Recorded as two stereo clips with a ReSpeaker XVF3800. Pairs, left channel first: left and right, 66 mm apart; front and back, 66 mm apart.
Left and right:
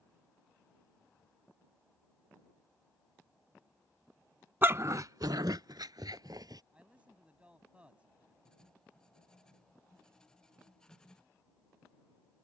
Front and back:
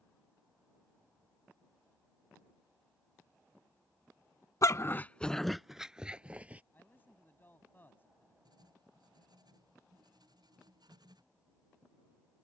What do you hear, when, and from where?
4.6 s a dog barking: 30° right; by 6.6 s 110° right
6.7 s a man speaking: 30° right
8.4 s writing: 170° left